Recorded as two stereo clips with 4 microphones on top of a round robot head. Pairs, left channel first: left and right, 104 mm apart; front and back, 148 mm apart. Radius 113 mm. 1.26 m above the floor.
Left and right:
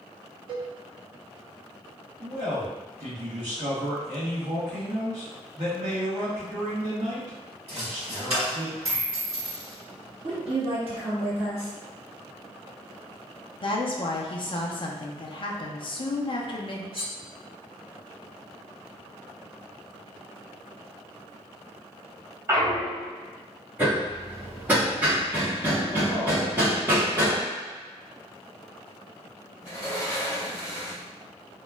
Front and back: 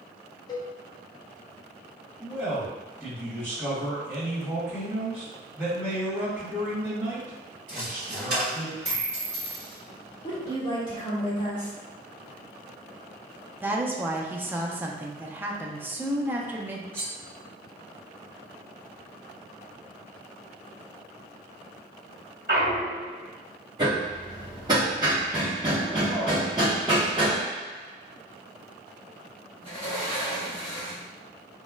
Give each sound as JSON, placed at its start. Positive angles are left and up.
{"t": 0.5, "sound": "a cowbell", "azimuth_deg": -65, "distance_m": 0.5}
{"t": 2.2, "sound": "a man speaking", "azimuth_deg": -85, "distance_m": 1.4}
{"t": 7.7, "sound": "a dropped coin", "azimuth_deg": -95, "distance_m": 1.9}
{"t": 10.2, "sound": "a woman speaking", "azimuth_deg": -65, "distance_m": 1.0}
{"t": 13.6, "sound": "a woman speaking", "azimuth_deg": 105, "distance_m": 0.5}
{"t": 16.9, "sound": "cutlery clinking", "azimuth_deg": -115, "distance_m": 1.5}
{"t": 22.5, "sound": "a clunk", "azimuth_deg": -140, "distance_m": 1.9}
{"t": 23.8, "sound": "hammering", "azimuth_deg": -140, "distance_m": 0.8}
{"t": 29.6, "sound": "a sliding door", "azimuth_deg": 25, "distance_m": 0.8}